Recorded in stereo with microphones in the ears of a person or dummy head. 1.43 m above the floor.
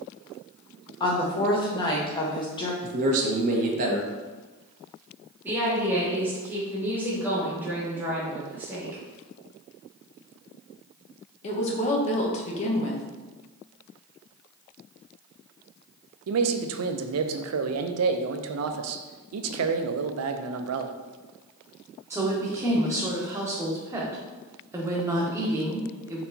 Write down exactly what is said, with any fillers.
On the fourth night of his journey. Nursing, you may get better. The idea is to keep the music going during the driving of the stake. It was well built to begin with. You may see the twins and Nibs and Curly any day going to an office, each carrying a little bag and an umbrella. So it became a sort of household pet, and when not eating,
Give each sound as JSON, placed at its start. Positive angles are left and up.
{"t": 1.0, "sound": "a woman speaking", "side_deg": 25, "distance_m": 0.9}
{"t": 2.8, "sound": "a man speaking", "side_deg": -40, "distance_m": 1.2}
{"t": 5.4, "sound": "a woman speaking", "side_deg": -10, "distance_m": 2.0}
{"t": 11.4, "sound": "a woman speaking", "side_deg": 40, "distance_m": 1.1}
{"t": 16.3, "sound": "a man speaking", "side_deg": -80, "distance_m": 0.5}
{"t": 22.1, "sound": "a woman speaking", "side_deg": -15, "distance_m": 0.9}